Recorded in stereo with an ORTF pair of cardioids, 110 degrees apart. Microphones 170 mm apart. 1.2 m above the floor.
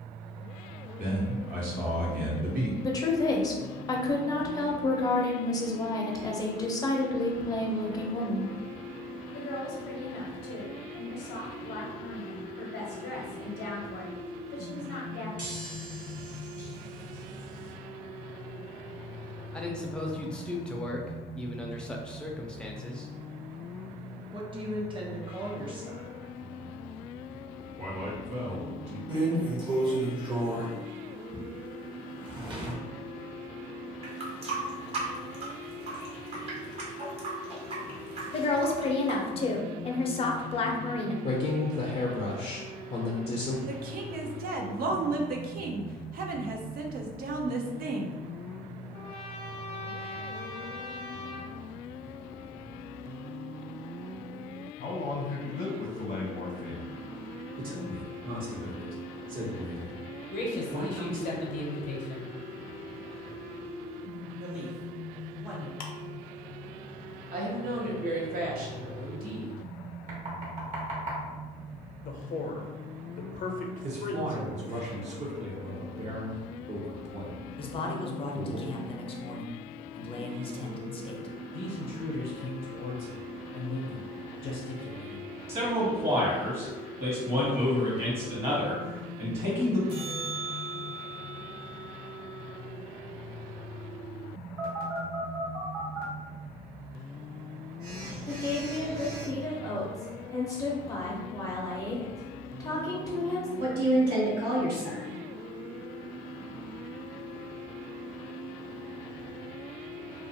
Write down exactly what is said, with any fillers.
Then I saw again the bee. The truth is, I could not help regarding Missus Wyatt as a decidedly plain-looking woman. The girl was pretty enough, too, in her soft black lining, her best dress, and down for it, but she was not gathered. I didn't suppose you'd stoop to work, even under such circumstances. What do you intend to call your son? Twilight Val. In and closing the drawer. The girl was pretty enough, too, in her soft black merino. Breaking the hairbrush on the distant. The king is dead. Long live the king. Heaven has sent us down this thing. How long have you lived with the Langmore family? He told me, last time I did, said the way. Graciously, she accepted the invitation. Relief. Wonderful. I have known it very fashionable indeed. The horror, the perfect His flight was rushing swiftly over a barren, open plain. His body was brought into camp the next morning and lay in his tent in state. These intruders came towards him and leaning, gesticulating. Several choirs placed one over against another and taking the He gave me a good feed of oats and stood by while I ate it, talking to him. What do you intend to call your son?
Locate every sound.
1.0 s a man speaking: 55° right, 1.1 m
2.8 s a woman speaking: 20° left, 0.6 m
9.3 s a woman speaking: 65° left, 0.7 m
15.4 s a chime: 55° right, 1.5 m
19.5 s a man speaking: 5° left, 0.5 m
24.3 s a woman speaking: 30° right, 0.9 m
27.8 s a man speaking: 40° right, 0.9 m
29.1 s a drawer: 30° right, 0.8 m
34.0 s a running tap: 40° right, 0.8 m
38.3 s a woman speaking: 35° left, 0.6 m
41.2 s a man speaking: 40° left, 0.5 m
43.7 s a woman speaking: 60° right, 0.5 m
48.9 s a trumpet: 40° left, 0.8 m
54.8 s a man speaking: 60° left, 0.9 m
57.6 s a man speaking: 55° right, 1.0 m
60.3 s a man speaking: 50° left, 0.7 m
64.4 s a man speaking: 20° right, 0.9 m
65.8 s ticking: 60° left, 0.6 m
67.3 s a woman speaking: 60° right, 0.9 m
70.1 s knocking: 45° right, 1.0 m
72.0 s a man speaking: 55° left, 0.6 m
73.8 s a man speaking: 40° right, 0.7 m
77.6 s a man speaking: 35° left, 0.6 m
81.5 s a man speaking: 60° left, 0.7 m
85.5 s a man speaking: 30° right, 1.1 m
89.9 s a bell: 35° right, 1.1 m
94.6 s a phone buzzing: 65° right, 1.1 m
98.3 s a woman speaking: 20° left, 0.6 m
103.6 s a woman speaking: 60° right, 1.4 m